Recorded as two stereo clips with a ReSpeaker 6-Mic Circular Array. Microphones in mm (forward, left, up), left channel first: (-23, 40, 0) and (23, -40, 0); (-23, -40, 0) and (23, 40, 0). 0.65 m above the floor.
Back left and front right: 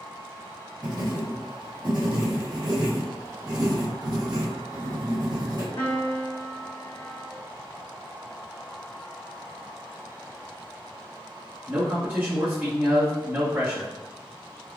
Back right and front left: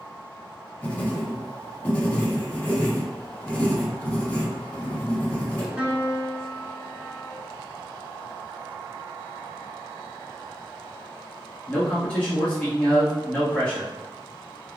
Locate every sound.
0.8 s writing: 55° right, 1.2 m
5.8 s a piano: 135° left, 1.7 m
11.7 s a man speaking: 65° right, 1.0 m